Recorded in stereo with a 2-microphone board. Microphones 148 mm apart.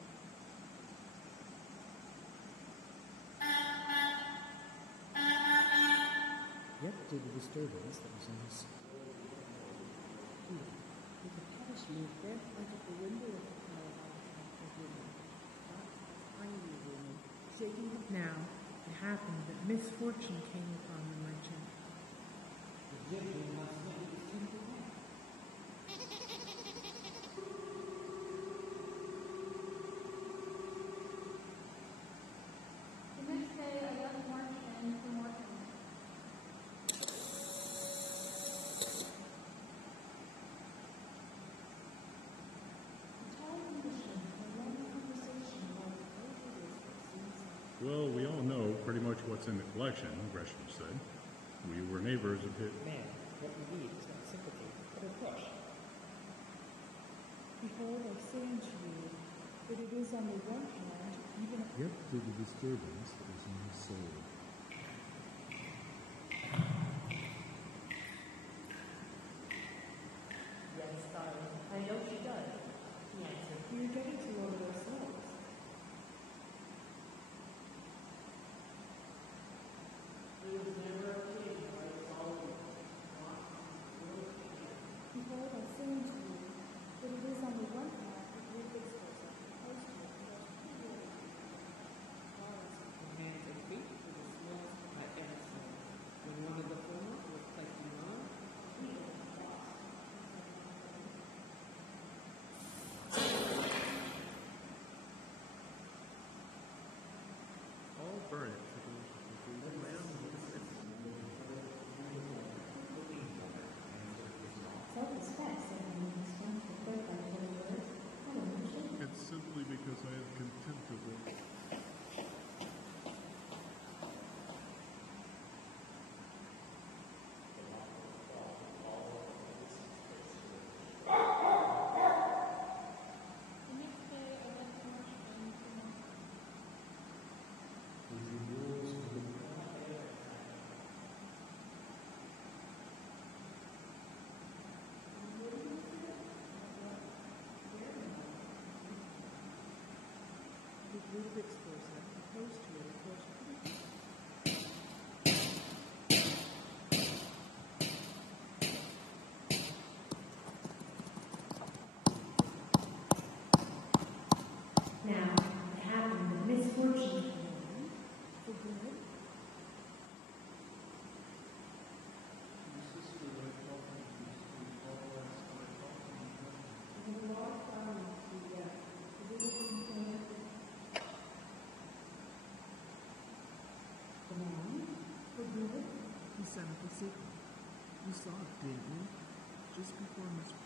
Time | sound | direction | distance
3.4 | a car horn | 85° left | 6.5 m
6.8 | a man speaking | 30° left (ahead or behind) | 1.6 m
8.8 | a man speaking | 35° left (ahead or behind) | 8 m
10.4 | a woman speaking | 35° right (ahead or behind) | 2.5 m
12.2 | a woman speaking | 20° right (ahead or behind) | 1.9 m
18.1 | a woman speaking | 15° right (ahead or behind) | 1.8 m
22.9 | a man speaking | 45° right (ahead or behind) | 5 m
25.9 | a squeak | 10° right (ahead or behind) | 1.3 m
27.4 | a ringtone | 5° left (ahead or behind) | 2.5 m
33.2 | a woman speaking | 20° left (ahead or behind) | 7 m
36.9 | a camera shutter | 40° left (ahead or behind) | 1.7 m
43.2 | a woman speaking | 35° left (ahead or behind) | 6 m
46.1 | a woman speaking | 25° right (ahead or behind) | 4 m
47.8 | a man speaking | 5° right (ahead or behind) | 1.2 m
52.8 | a man speaking | 55° right (ahead or behind) | 3.5 m
57.6 | a woman speaking | 55° right (ahead or behind) | 2.5 m
61.8 | a man speaking | 25° right (ahead or behind) | 1.2 m
64.7 | dripping | 65° left (ahead or behind) | 9.5 m
70.6 | a woman speaking | 15° right (ahead or behind) | 7 m
73.7 | a woman speaking | 60° right (ahead or behind) | 3 m
80.4 | a woman speaking | 25° left (ahead or behind) | 10 m
85.1 | a woman speaking | 20° right (ahead or behind) | 3.5 m
88.3 | a woman speaking | 55° left (ahead or behind) | 4.5 m
93.0 | a woman speaking | 45° left (ahead or behind) | 2.5 m
98.6 | a woman speaking | 80° left | 6.5 m
102.5 | an explosion | 35° left (ahead or behind) | 7 m
108.0 | a man speaking | 10° left (ahead or behind) | 1.2 m
109.6 | a man speaking | 50° left (ahead or behind) | 9 m
112.5 | a man speaking | 70° right (ahead or behind) | 7.5 m
114.9 | a woman speaking | 50° right (ahead or behind) | 7 m
119.0 | a man speaking | 10° left (ahead or behind) | 1.6 m
121.3 | footsteps | 85° left | 1.6 m
127.6 | a man speaking | 80° left | 7 m
131.1 | a dog barking | 60° right (ahead or behind) | 6.5 m
133.7 | a woman speaking | 65° left (ahead or behind) | 3.5 m
138.1 | a man speaking | 35° left (ahead or behind) | 5.5 m
139.4 | a man speaking | 65° left (ahead or behind) | 6 m
145.1 | a woman speaking | 80° left | 9.5 m
150.9 | a woman speaking | centre (ahead or behind) | 1.3 m
153.7 | a rattle | 55° left (ahead or behind) | 1.3 m
160.1 | typing on a keyboard | 35° left (ahead or behind) | 0.7 m
165.0 | a woman speaking | 75° right (ahead or behind) | 8.5 m
167.3 | a woman speaking | 20° right (ahead or behind) | 2.5 m
172.7 | a man speaking | 30° right (ahead or behind) | 5 m
176.9 | a woman speaking | 60° right (ahead or behind) | 4.5 m
179.4 | a bicycle bell | 70° left (ahead or behind) | 6 m
180.9 | a clap | 10° right (ahead or behind) | 1.5 m
184.3 | a woman speaking | 10° left (ahead or behind) | 4.5 m
186.4 | a woman speaking | 15° right (ahead or behind) | 1.1 m